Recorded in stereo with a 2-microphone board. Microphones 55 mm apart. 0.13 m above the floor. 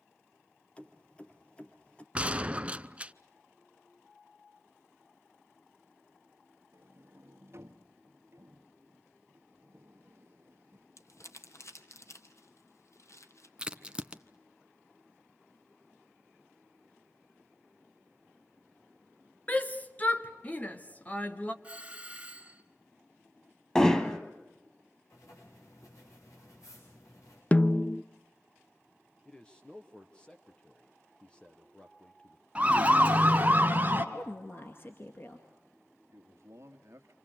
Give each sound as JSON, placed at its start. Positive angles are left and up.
{"t": 0.8, "sound": "keys jangling", "side_deg": 20, "distance_m": 2.5}
{"t": 2.1, "sound": "a gunshot", "side_deg": -20, "distance_m": 0.5}
{"t": 6.7, "sound": "a sliding door", "side_deg": -50, "distance_m": 1.7}
{"t": 11.0, "sound": "crumpling", "side_deg": 65, "distance_m": 2.5}
{"t": 13.6, "sound": "a crack", "side_deg": -15, "distance_m": 1.1}
{"t": 19.5, "sound": "a shout", "side_deg": 30, "distance_m": 1.9}
{"t": 21.6, "sound": "a doorbell", "side_deg": -20, "distance_m": 2.5}
{"t": 23.8, "sound": "hammering", "side_deg": 15, "distance_m": 2.0}
{"t": 25.1, "sound": "writing", "side_deg": 70, "distance_m": 8.5}
{"t": 27.5, "sound": "a snare drum", "side_deg": 30, "distance_m": 0.6}
{"t": 29.2, "sound": "a man speaking", "side_deg": 20, "distance_m": 2.5}
{"t": 32.5, "sound": "a siren", "side_deg": -20, "distance_m": 2.0}
{"t": 34.1, "sound": "a woman speaking", "side_deg": 45, "distance_m": 2.5}
{"t": 36.1, "sound": "a man speaking", "side_deg": -60, "distance_m": 2.0}